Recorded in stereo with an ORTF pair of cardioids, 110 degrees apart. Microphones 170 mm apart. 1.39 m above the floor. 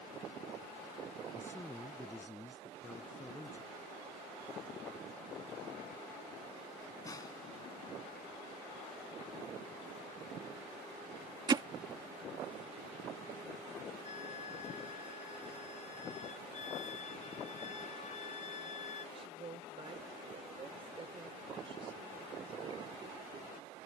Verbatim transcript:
and soon the disease Eric fell into. She won't, right? That's, that's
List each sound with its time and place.
1.3 s a man speaking: 15° left
7.0 s a snare drum: 20° left
11.5 s hammering: 30° right
14.0 s a flute: 45° left
19.1 s a woman speaking: 35° right